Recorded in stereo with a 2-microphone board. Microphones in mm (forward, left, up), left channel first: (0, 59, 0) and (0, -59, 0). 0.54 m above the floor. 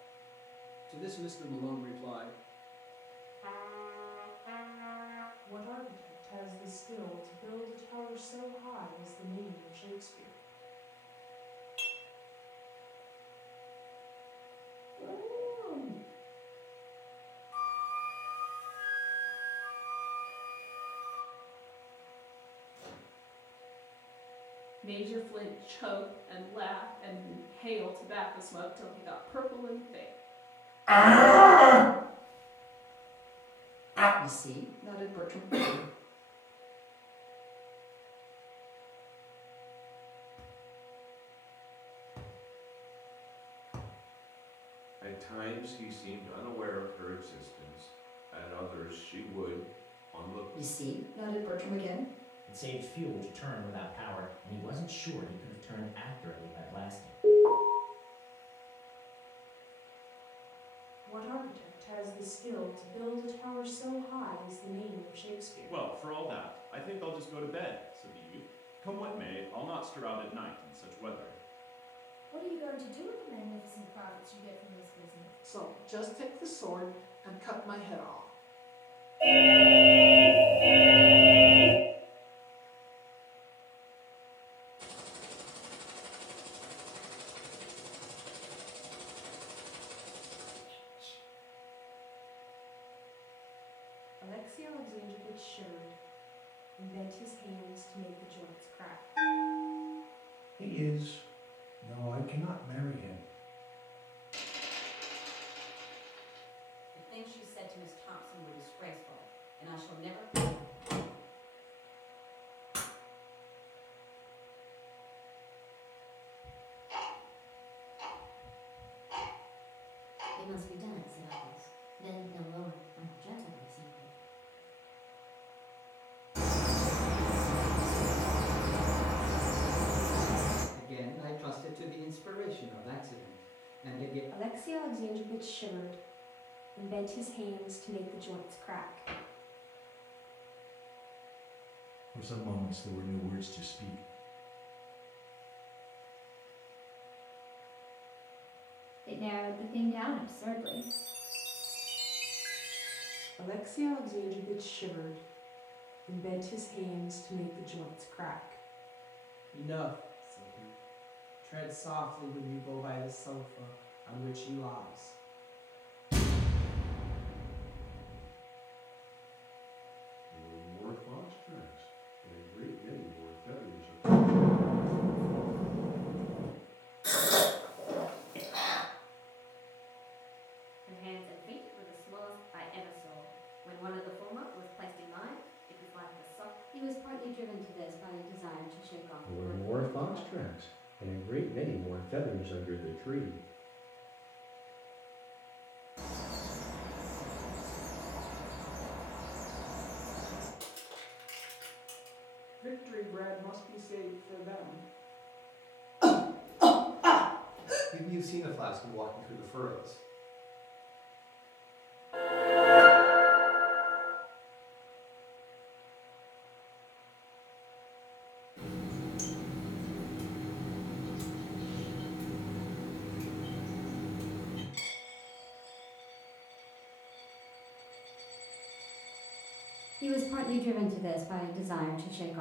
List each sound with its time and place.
0.9 s a man speaking: 5° right (ahead or behind), 1.0 m
3.4 s a trumpet: 60° right (ahead or behind), 1.4 m
5.5 s a woman speaking: 45° right (ahead or behind), 1.8 m
11.8 s dishes clattering: 75° right (ahead or behind), 1.9 m
15.0 s a cat meowing: 65° right (ahead or behind), 1.0 m
17.5 s a flute: 20° left (ahead or behind), 0.5 m
22.7 s a microwave: 35° right (ahead or behind), 1.6 m
24.8 s a woman speaking: 20° right (ahead or behind), 0.7 m
30.9 s a shout: 5° left (ahead or behind), 1.3 m
34.2 s a woman speaking: 20° left (ahead or behind), 0.8 m
35.5 s a cough: 20° left (ahead or behind), 0.8 m
40.4 s a thud: 25° right (ahead or behind), 0.8 m
45.0 s a man speaking: 30° right (ahead or behind), 0.9 m
50.5 s a woman speaking: 60° right (ahead or behind), 2.0 m
52.5 s a man speaking: 25° left (ahead or behind), 1.0 m
57.2 s an alarm: 35° right (ahead or behind), 1.2 m
61.1 s a woman speaking: 70° right (ahead or behind), 1.7 m
65.7 s a man speaking: 5° right (ahead or behind), 0.7 m
72.3 s a woman speaking: 40° right (ahead or behind), 1.8 m
75.4 s a woman speaking: 5° left (ahead or behind), 1.2 m
79.2 s an alarm: 20° right (ahead or behind), 1.8 m
84.8 s typing on a keyboard: 45° right (ahead or behind), 0.7 m
90.7 s whispering: 30° right (ahead or behind), 1.4 m
94.2 s a woman speaking: 10° right (ahead or behind), 0.8 m
99.2 s a bell: 5° left (ahead or behind), 0.9 m
100.6 s a man speaking: 55° right (ahead or behind), 1.6 m
104.3 s a rattle: 20° left (ahead or behind), 1.5 m
106.9 s a woman speaking: 45° right (ahead or behind), 1.9 m
110.3 s a door slam: 5° right (ahead or behind), 0.7 m
112.7 s breaking glass: 55° right (ahead or behind), 1.4 m
116.4 s ticking: 40° right (ahead or behind), 1.0 m
120.3 s a woman speaking: 45° right (ahead or behind), 0.9 m
126.3 s a bird: 75° right (ahead or behind), 1.7 m
130.7 s a man speaking: 20° right (ahead or behind), 1.5 m
134.3 s a woman speaking: 5° right (ahead or behind), 1.5 m
139.1 s a cupboard door: 65° right (ahead or behind), 1.8 m
142.1 s a man speaking: 15° left (ahead or behind), 1.2 m
149.1 s a woman speaking: 15° left (ahead or behind), 0.6 m
150.7 s a chime: 10° right (ahead or behind), 0.6 m
153.4 s a woman speaking: 30° left (ahead or behind), 0.7 m
159.5 s a woman speaking: 25° left (ahead or behind), 1.2 m
166.1 s an explosion: 40° right (ahead or behind), 0.8 m
170.3 s a man speaking: 35° right (ahead or behind), 1.4 m
174.0 s a door slam: 20° right (ahead or behind), 0.5 m
177.0 s a gasp: 35° left (ahead or behind), 1.3 m
180.9 s a woman speaking: 15° right (ahead or behind), 0.7 m
186.7 s a woman speaking: 5° right (ahead or behind), 1.3 m
189.2 s a man speaking: 15° left (ahead or behind), 0.9 m
196.0 s a bird: 20° right (ahead or behind), 0.7 m
200.6 s crushing: 50° right (ahead or behind), 1.5 m
202.6 s a woman speaking: 20° right (ahead or behind), 1.0 m
206.0 s a shout: 10° right (ahead or behind), 1.0 m
207.9 s a man speaking: 30° right (ahead or behind), 0.8 m
212.1 s a whoosh: 5° left (ahead or behind), 1.1 m
218.6 s a running tap: 65° right (ahead or behind), 1.3 m
224.7 s a dropped coin: 25° left (ahead or behind), 1.0 m
230.0 s a woman speaking: 15° right (ahead or behind), 0.6 m